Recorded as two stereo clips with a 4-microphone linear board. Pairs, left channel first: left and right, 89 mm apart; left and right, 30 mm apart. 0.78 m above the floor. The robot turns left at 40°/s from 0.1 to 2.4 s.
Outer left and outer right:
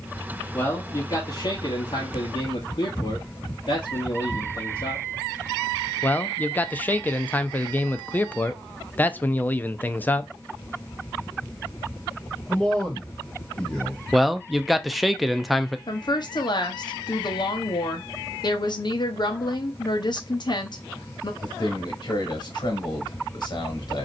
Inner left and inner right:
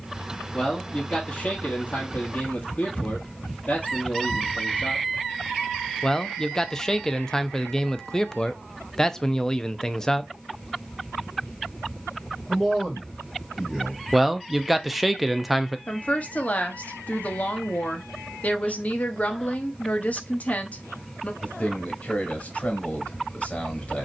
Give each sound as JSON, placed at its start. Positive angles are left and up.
{"t": 0.5, "sound": "a man speaking", "azimuth_deg": 145, "distance_m": 1.2}
{"t": 6.0, "sound": "a man speaking", "side_deg": 20, "distance_m": 0.5}
{"t": 12.5, "sound": "a man speaking", "side_deg": 5, "distance_m": 1.8}
{"t": 14.1, "sound": "a man speaking", "side_deg": 0, "distance_m": 0.6}
{"t": 15.9, "sound": "a woman speaking", "side_deg": 55, "distance_m": 1.0}
{"t": 21.4, "sound": "a man speaking", "side_deg": 50, "distance_m": 1.5}